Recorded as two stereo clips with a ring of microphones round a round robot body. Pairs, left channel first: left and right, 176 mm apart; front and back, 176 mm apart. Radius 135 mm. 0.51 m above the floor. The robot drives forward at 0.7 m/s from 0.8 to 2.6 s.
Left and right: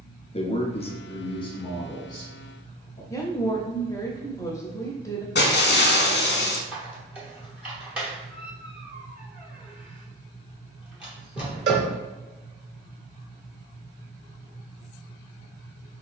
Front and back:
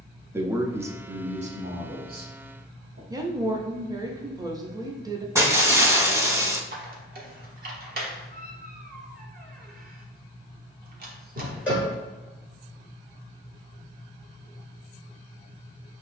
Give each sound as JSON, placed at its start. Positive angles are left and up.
{"t": 0.3, "sound": "a man speaking", "azimuth_deg": 110, "distance_m": 0.8}
{"t": 3.1, "sound": "a woman speaking", "azimuth_deg": 140, "distance_m": 0.7}
{"t": 5.3, "sound": "breaking glass", "azimuth_deg": 105, "distance_m": 1.1}
{"t": 6.7, "sound": "a squeak", "azimuth_deg": -175, "distance_m": 1.0}
{"t": 11.7, "sound": "a cowbell", "azimuth_deg": -95, "distance_m": 1.1}